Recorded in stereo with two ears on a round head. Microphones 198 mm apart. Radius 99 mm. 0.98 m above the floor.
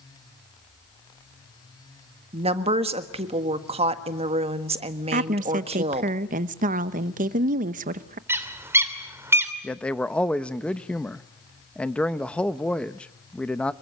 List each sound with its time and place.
2.3 s a woman speaking: 30° right (ahead or behind), 1.7 m
5.1 s a woman speaking: 35° right (ahead or behind), 0.9 m
8.3 s a bird: 10° right (ahead or behind), 2.5 m
9.6 s a man speaking: 5° left (ahead or behind), 0.6 m